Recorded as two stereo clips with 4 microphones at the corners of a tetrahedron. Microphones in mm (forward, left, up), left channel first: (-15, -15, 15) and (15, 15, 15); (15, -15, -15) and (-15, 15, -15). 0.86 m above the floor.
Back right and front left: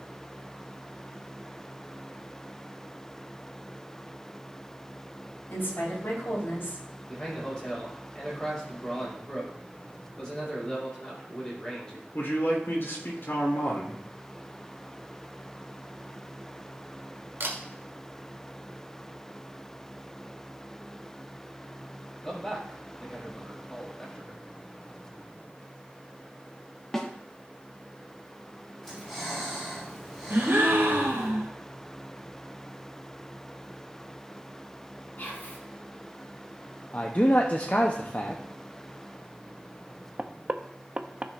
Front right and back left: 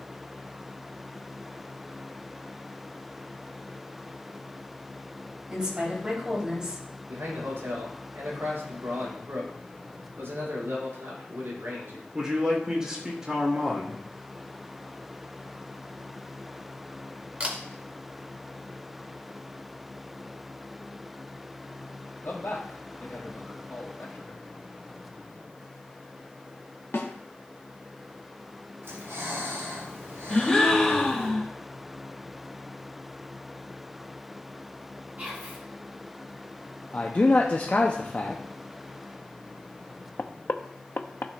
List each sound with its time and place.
5.5 s a woman speaking: 160° right, 4 m; by 6.8 s 155° right, 3.5 m
7.1 s a man speaking: 155° left, 4.5 m
12.1 s a man speaking: 150° right, 3 m
17.4 s a camera shutter: 75° left, 1.8 m
22.2 s a man speaking: 70° right, 3.5 m
26.9 s a snare drum: 55° right, 1.4 m
28.8 s breathing: 145° left, 4.5 m
30.3 s a gasp: 35° left, 3 m
35.2 s whispering: 175° right, 3 m
36.9 s a man speaking: 90° right, 0.7 m
40.2 s knocking: 15° right, 0.5 m